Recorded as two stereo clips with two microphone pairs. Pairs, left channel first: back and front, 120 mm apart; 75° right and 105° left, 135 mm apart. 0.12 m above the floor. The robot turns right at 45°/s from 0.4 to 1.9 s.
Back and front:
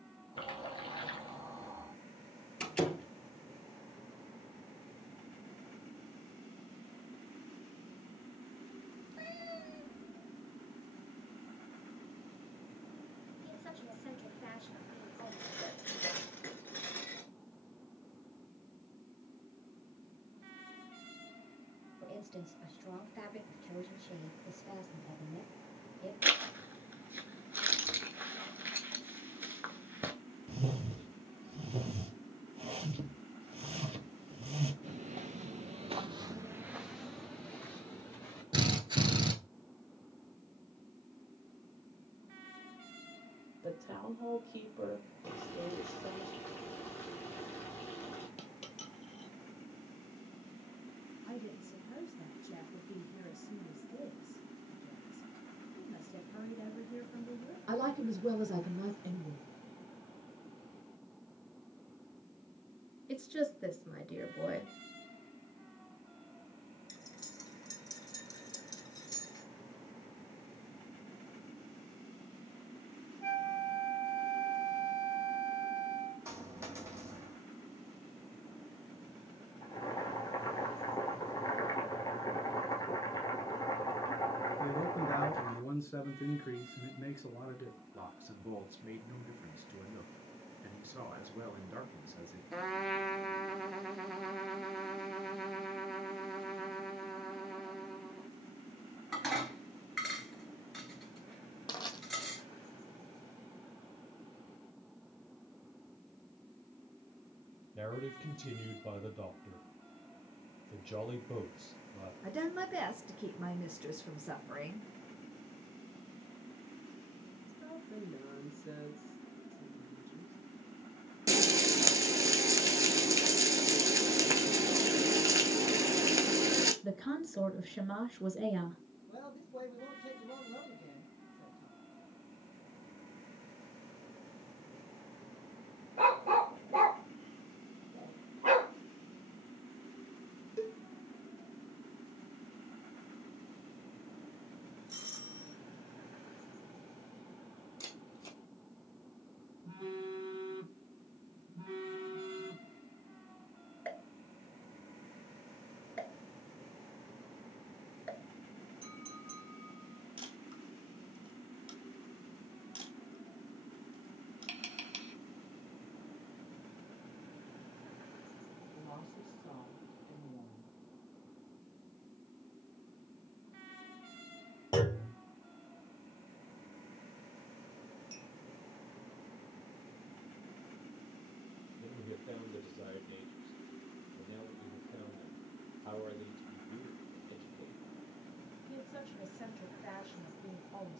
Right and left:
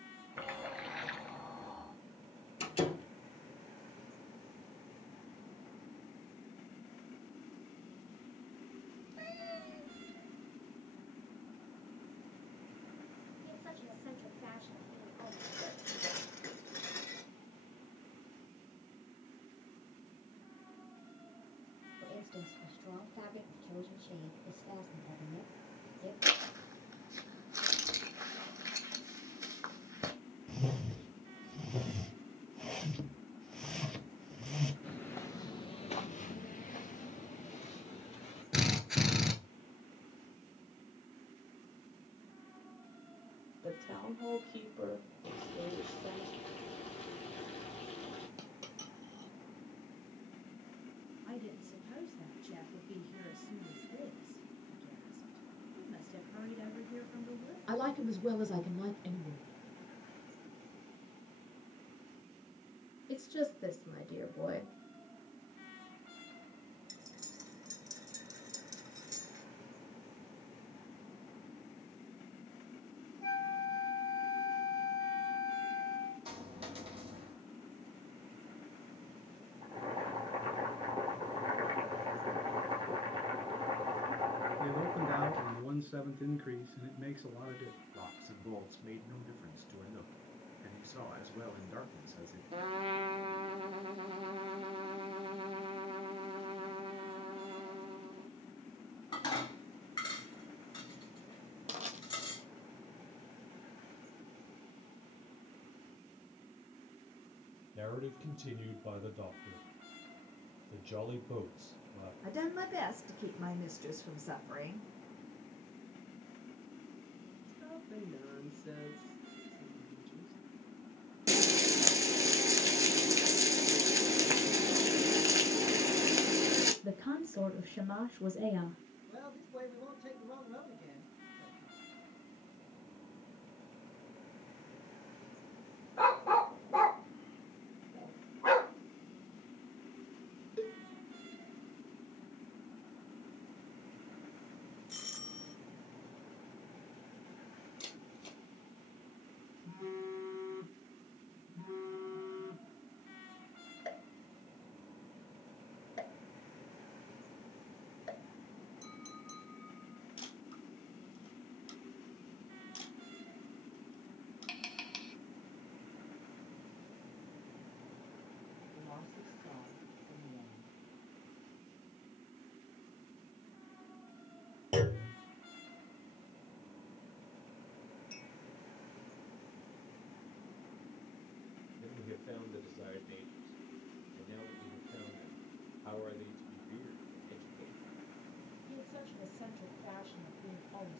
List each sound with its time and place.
0.4 s a splash: 170° left, 0.7 m; by 1.7 s 130° right, 0.7 m
2.6 s a door slam: 105° right, 1.4 m
8.9 s a cat meowing: 45° left, 2 m
13.4 s a woman speaking: 80° left, 1.7 m
15.2 s dishes clattering: 125° right, 1.0 m
22.0 s a woman speaking: 90° left, 1.9 m
26.2 s a zipper: 55° left, 0.5 m
30.5 s a whoosh: 10° left, 0.6 m
34.8 s footsteps: 5° left, 1.0 m; by 38.4 s 115° right, 1.7 m
38.5 s a drill: 20° left, 0.9 m
43.6 s a woman speaking: 55° left, 2.5 m
45.2 s boiling: 110° right, 1.4 m
48.4 s a dropped coin: 170° left, 0.8 m
51.2 s a woman speaking: straight behind, 1.6 m
57.7 s a woman speaking: 20° left, 1.3 m
63.1 s a woman speaking: 105° right, 1.4 m
66.9 s cutlery clinking: 150° left, 0.8 m
73.2 s a flute: 130° right, 0.9 m
76.2 s a dropped coin: 65° left, 1.3 m
79.6 s boiling: 135° left, 1.5 m
84.6 s a man speaking: 165° left, 1.1 m
87.9 s a man speaking: 50° left, 1.1 m
92.5 s a trumpet: 90° left, 0.5 m
99.1 s dishes clattering: 95° right, 1.2 m
101.7 s crushing: 130° left, 0.8 m
107.8 s a man speaking: 80° left, 1.7 m
112.2 s a woman speaking: 65° left, 1.1 m
117.5 s a woman speaking: 25° left, 1.4 m
121.3 s frying: 50° left, 0.6 m
126.8 s a woman speaking: 85° left, 1.3 m
129.1 s a man speaking: 170° right, 1.8 m
136.0 s a dog barking: 5° right, 2.0 m
140.6 s a cowbell: 145° right, 0.8 m
144.9 s a doorbell: 15° left, 1.9 m
147.8 s a camera shutter: 125° right, 1.7 m
149.7 s a phone buzzing: 40° left, 1.1 m
153.8 s a pop: 115° right, 1.1 m
158.8 s a clink: 25° right, 1.9 m
160.2 s a camera shutter: 35° right, 1.0 m
164.5 s tapping: 15° left, 0.5 m
168.8 s a woman speaking: 175° right, 2 m
174.7 s a clunk: 125° left, 1.1 m
178.1 s a clink: straight ahead, 1.2 m
181.8 s a man speaking: 20° right, 2 m
188.7 s a woman speaking: 95° left, 2.0 m